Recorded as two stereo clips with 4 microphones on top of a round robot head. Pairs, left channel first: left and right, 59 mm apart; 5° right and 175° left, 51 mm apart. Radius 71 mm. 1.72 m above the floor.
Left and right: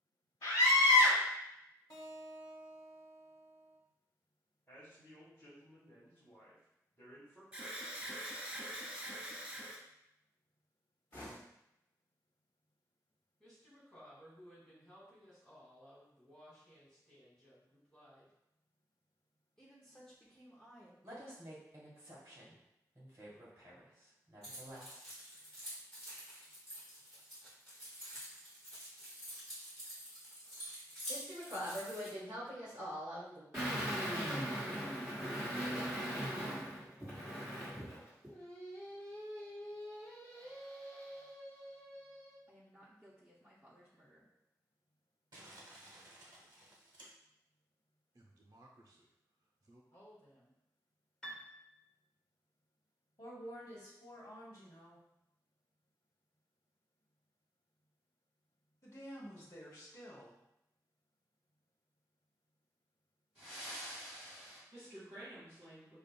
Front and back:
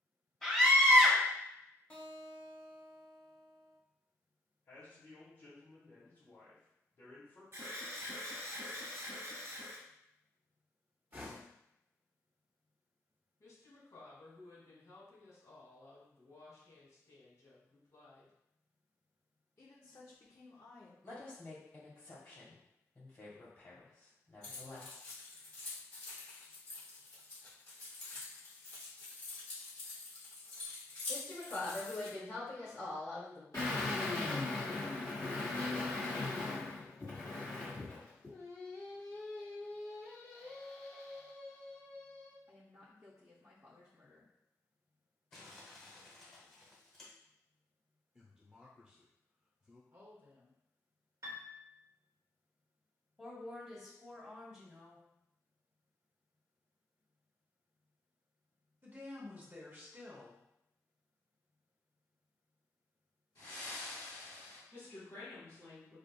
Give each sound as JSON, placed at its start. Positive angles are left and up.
{"t": 0.4, "sound": "a scream", "azimuth_deg": 80, "distance_m": 1.0}
{"t": 1.9, "sound": "a guitar", "azimuth_deg": 55, "distance_m": 0.6}
{"t": 4.7, "sound": "a man speaking", "azimuth_deg": 30, "distance_m": 1.1}
{"t": 7.5, "sound": "an alarm", "azimuth_deg": -160, "distance_m": 1.1}
{"t": 11.1, "sound": "knocking", "azimuth_deg": 130, "distance_m": 1.2}
{"t": 13.4, "sound": "a woman speaking", "azimuth_deg": 10, "distance_m": 1.8}
{"t": 19.6, "sound": "a woman speaking", "azimuth_deg": 10, "distance_m": 0.7}
{"t": 21.0, "sound": "a woman speaking", "azimuth_deg": -50, "distance_m": 1.5}
{"t": 24.4, "sound": "keys jangling", "azimuth_deg": 10, "distance_m": 1.4}
{"t": 31.1, "sound": "a woman speaking", "azimuth_deg": -55, "distance_m": 1.1}
{"t": 33.5, "sound": "a drill", "azimuth_deg": -20, "distance_m": 1.4}
{"t": 38.3, "sound": "singing", "azimuth_deg": 25, "distance_m": 0.7}
{"t": 42.5, "sound": "a woman speaking", "azimuth_deg": -145, "distance_m": 0.5}
{"t": 45.3, "sound": "crumpling", "azimuth_deg": -85, "distance_m": 0.8}
{"t": 48.1, "sound": "a man speaking", "azimuth_deg": -110, "distance_m": 0.5}
{"t": 49.9, "sound": "a woman speaking", "azimuth_deg": 130, "distance_m": 0.7}
{"t": 51.2, "sound": "a piano", "azimuth_deg": 165, "distance_m": 0.7}
{"t": 53.2, "sound": "a woman speaking", "azimuth_deg": 90, "distance_m": 1.4}
{"t": 58.8, "sound": "a woman speaking", "azimuth_deg": 125, "distance_m": 1.0}
{"t": 63.4, "sound": "breathing", "azimuth_deg": -15, "distance_m": 2.0}
{"t": 64.7, "sound": "a woman speaking", "azimuth_deg": -30, "distance_m": 1.9}